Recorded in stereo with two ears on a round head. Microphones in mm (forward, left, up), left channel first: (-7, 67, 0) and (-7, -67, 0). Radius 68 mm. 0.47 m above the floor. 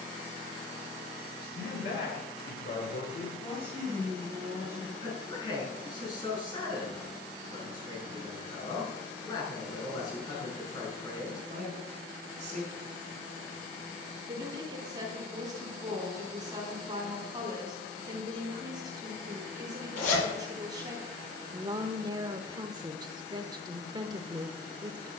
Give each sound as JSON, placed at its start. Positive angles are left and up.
{"t": 1.4, "sound": "a man speaking", "side_deg": 75, "distance_m": 6.0}
{"t": 3.4, "sound": "a woman speaking", "side_deg": 20, "distance_m": 2.5}
{"t": 5.0, "sound": "a man speaking", "side_deg": 30, "distance_m": 5.5}
{"t": 11.5, "sound": "a man speaking", "side_deg": -50, "distance_m": 3.0}
{"t": 14.3, "sound": "a woman speaking", "side_deg": -30, "distance_m": 3.0}
{"t": 20.0, "sound": "a zipper", "side_deg": 60, "distance_m": 6.5}
{"t": 21.5, "sound": "a woman speaking", "side_deg": -30, "distance_m": 1.0}